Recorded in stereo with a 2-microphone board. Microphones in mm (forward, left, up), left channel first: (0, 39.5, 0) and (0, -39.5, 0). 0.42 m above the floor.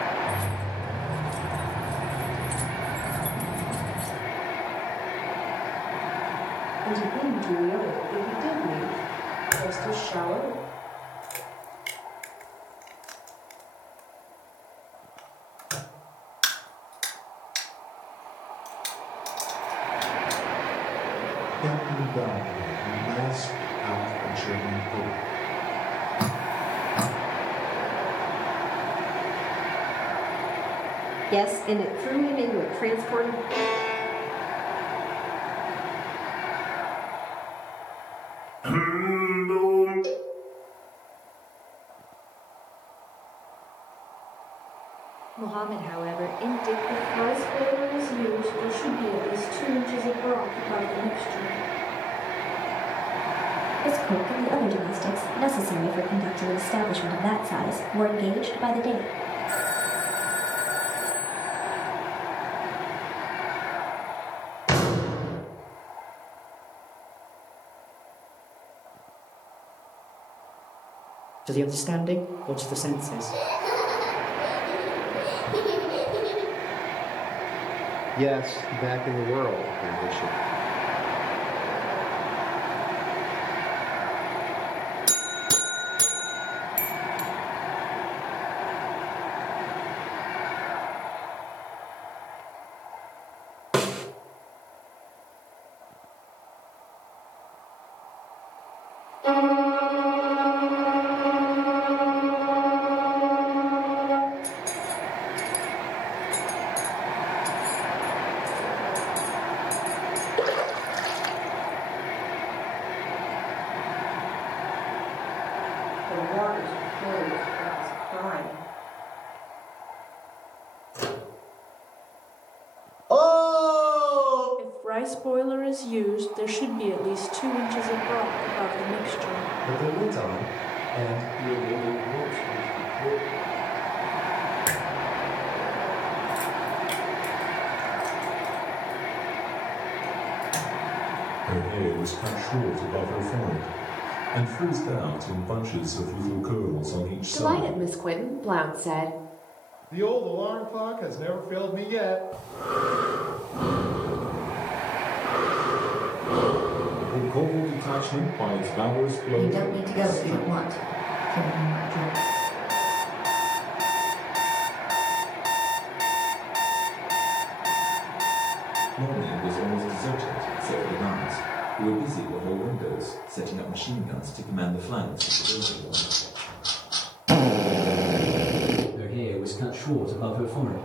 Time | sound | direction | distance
0.3 | keys jangling | 5° left (ahead or behind) | 1.0 m
6.8 | a woman speaking | 35° right (ahead or behind) | 2.5 m
9.5 | a crack | 15° right (ahead or behind) | 1.5 m
16.4 | a crack | 10° left (ahead or behind) | 2.5 m
21.6 | a man speaking | 5° right (ahead or behind) | 1.3 m
26.2 | dripping | 15° right (ahead or behind) | 1.4 m
31.3 | a woman speaking | 15° right (ahead or behind) | 0.8 m
33.5 | a violin | 5° left (ahead or behind) | 1.3 m
38.6 | singing | 5° right (ahead or behind) | 2.5 m
40.0 | a cowbell | 65° left (ahead or behind) | 0.8 m
45.4 | a woman speaking | 10° left (ahead or behind) | 0.9 m
46.9 | a woman speaking | 80° left | 4 m
53.8 | a woman speaking | 5° right (ahead or behind) | 2 m
59.5 | a phone ringing | 40° left (ahead or behind) | 3.5 m
64.7 | an explosion | 45° left (ahead or behind) | 1.6 m
71.5 | a man speaking | centre (ahead or behind) | 1.1 m
73.3 | laughter | 65° left (ahead or behind) | 4 m
78.2 | a man speaking | 15° right (ahead or behind) | 0.8 m
85.1 | a buzzer | 60° right (ahead or behind) | 1.7 m
86.8 | a chime | 65° right (ahead or behind) | 0.7 m
93.7 | a snare drum | 5° right (ahead or behind) | 0.9 m
99.2 | a violin | 75° left (ahead or behind) | 3 m
104.4 | cutlery clinking | 40° left (ahead or behind) | 0.8 m
110.4 | a splash | 60° left (ahead or behind) | 0.9 m
116.1 | a woman speaking | 20° right (ahead or behind) | 2.5 m
121.0 | a microwave | 35° left (ahead or behind) | 1.0 m
123.1 | a shout | 5° left (ahead or behind) | 1.5 m
124.6 | a woman speaking | centre (ahead or behind) | 1.0 m
129.6 | a man speaking | 40° right (ahead or behind) | 2 m
131.4 | a man speaking | 25° left (ahead or behind) | 4 m
134.7 | a crack | 85° left | 2 m
141.5 | a man speaking | 40° right (ahead or behind) | 2 m
147.3 | a woman speaking | 20° right (ahead or behind) | 1.2 m
149.9 | a woman speaking | 30° left (ahead or behind) | 1.5 m
152.3 | breathing | 10° left (ahead or behind) | 3 m
157.0 | a man speaking | 25° left (ahead or behind) | 1.2 m
159.4 | a woman speaking | 45° left (ahead or behind) | 3 m
162.2 | an alarm clock | 65° right (ahead or behind) | 1.0 m
169.0 | a man speaking | 30° left (ahead or behind) | 3.5 m
175.2 | a bird | 70° left (ahead or behind) | 3.5 m
177.3 | a drill | 45° right (ahead or behind) | 0.8 m
178.9 | a man speaking | 65° left (ahead or behind) | 3 m